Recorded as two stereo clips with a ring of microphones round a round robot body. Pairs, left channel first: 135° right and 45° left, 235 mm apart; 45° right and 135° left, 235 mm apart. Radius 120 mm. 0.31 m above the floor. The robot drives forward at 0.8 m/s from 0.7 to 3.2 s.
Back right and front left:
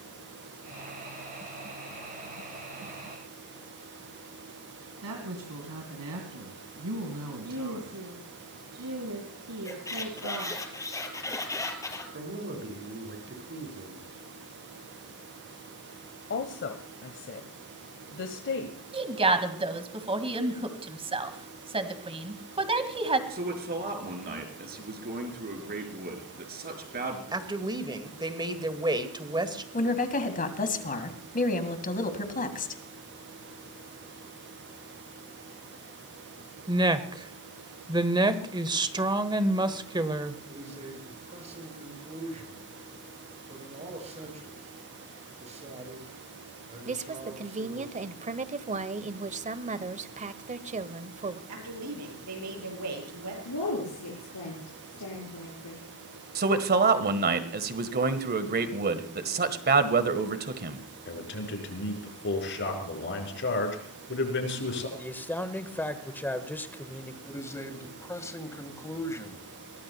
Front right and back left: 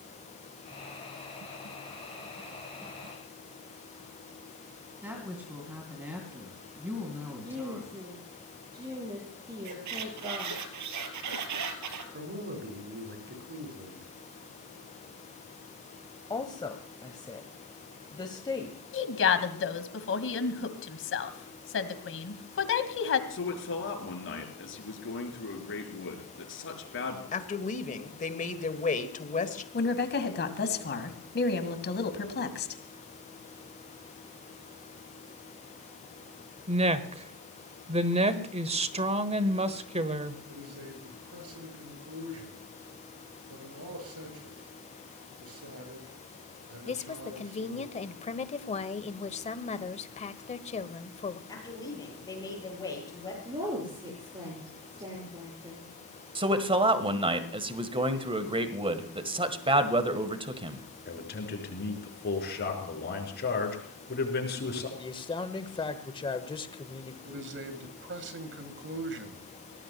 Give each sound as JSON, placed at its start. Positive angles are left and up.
{"t": 5.0, "sound": "a woman speaking", "azimuth_deg": 55, "distance_m": 3.0}
{"t": 7.4, "sound": "a woman speaking", "azimuth_deg": 60, "distance_m": 4.0}
{"t": 9.7, "sound": "a squeak", "azimuth_deg": 145, "distance_m": 2.0}
{"t": 12.1, "sound": "a man speaking", "azimuth_deg": 90, "distance_m": 5.0}
{"t": 16.3, "sound": "a woman speaking", "azimuth_deg": -115, "distance_m": 1.4}
{"t": 18.9, "sound": "a woman speaking", "azimuth_deg": -20, "distance_m": 2.0}
{"t": 23.3, "sound": "a man speaking", "azimuth_deg": -5, "distance_m": 4.5}
{"t": 27.3, "sound": "a woman speaking", "azimuth_deg": -15, "distance_m": 1.7}
{"t": 29.7, "sound": "a woman speaking", "azimuth_deg": -85, "distance_m": 2.5}
{"t": 36.7, "sound": "a woman speaking", "azimuth_deg": 100, "distance_m": 1.3}
{"t": 40.5, "sound": "a man speaking", "azimuth_deg": 110, "distance_m": 7.0}
{"t": 46.9, "sound": "a woman speaking", "azimuth_deg": 0, "distance_m": 1.1}
{"t": 51.5, "sound": "a woman speaking", "azimuth_deg": 30, "distance_m": 8.5}
{"t": 53.5, "sound": "a woman speaking", "azimuth_deg": -150, "distance_m": 5.5}
{"t": 56.4, "sound": "a man speaking", "azimuth_deg": 75, "distance_m": 1.5}
{"t": 61.1, "sound": "a man speaking", "azimuth_deg": -95, "distance_m": 5.5}
{"t": 65.0, "sound": "a man speaking", "azimuth_deg": -65, "distance_m": 1.3}
{"t": 67.2, "sound": "a man speaking", "azimuth_deg": 150, "distance_m": 2.0}